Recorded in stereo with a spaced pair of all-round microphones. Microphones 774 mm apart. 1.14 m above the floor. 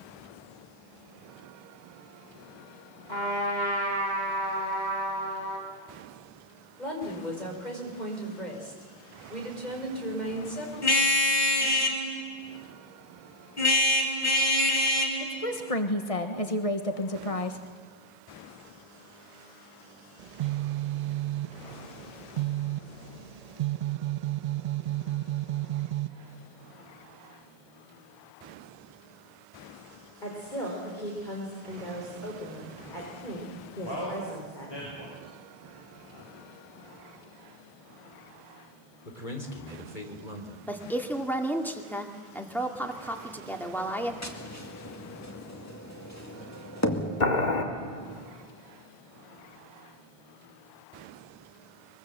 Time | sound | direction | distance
3.1 | a trumpet | 70° left (ahead or behind) | 5.5 m
6.8 | a woman speaking | 65° left (ahead or behind) | 5.5 m
10.8 | a car horn | 70° left (ahead or behind) | 3.5 m
15.2 | a woman speaking | 45° left (ahead or behind) | 1.4 m
20.2 | a phone buzzing | 60° right (ahead or behind) | 0.6 m
30.2 | a woman speaking | 85° left | 4.5 m
33.8 | a man speaking | 30° left (ahead or behind) | 6.5 m
39.0 | a man speaking | 80° left | 3.5 m
40.7 | a woman speaking | centre (ahead or behind) | 2 m
44.2 | tapping | 20° left (ahead or behind) | 2.5 m
47.2 | boiling | 75° left (ahead or behind) | 2 m